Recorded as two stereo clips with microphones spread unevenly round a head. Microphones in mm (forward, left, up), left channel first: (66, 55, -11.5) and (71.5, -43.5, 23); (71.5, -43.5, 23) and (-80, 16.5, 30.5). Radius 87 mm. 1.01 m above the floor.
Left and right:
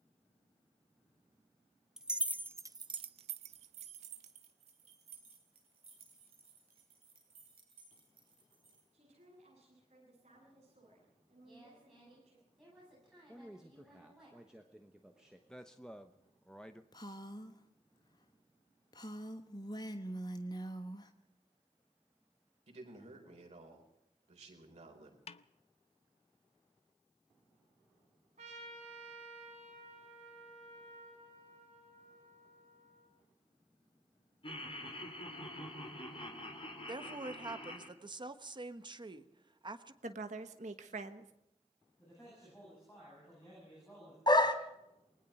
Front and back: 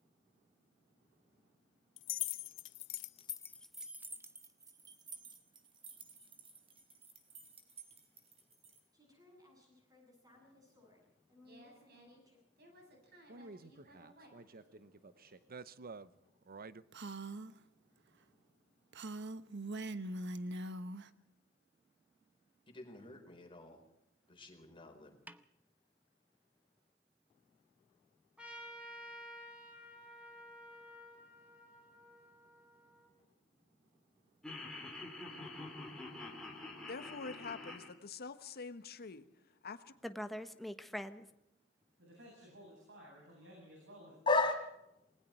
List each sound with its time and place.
2.0 s keys jangling: 5° right, 1.1 m; by 8.8 s 150° right, 5 m
8.9 s a woman speaking: 135° right, 10 m
11.4 s a woman speaking: 175° right, 9 m
13.3 s a man speaking: 175° left, 1.1 m
15.5 s a man speaking: 165° left, 0.8 m
16.9 s a woman speaking: 145° left, 1.1 m
22.7 s a man speaking: 80° right, 4.5 m
25.3 s a snare drum: 75° left, 0.7 m
28.4 s a trumpet: 120° right, 8.5 m
34.4 s laughter: 65° left, 3 m
36.9 s a woman speaking: 40° right, 1.4 m
40.0 s a woman speaking: 110° right, 1.3 m
42.0 s a man speaking: 170° left, 9 m
44.3 s a dog barking: 40° left, 2 m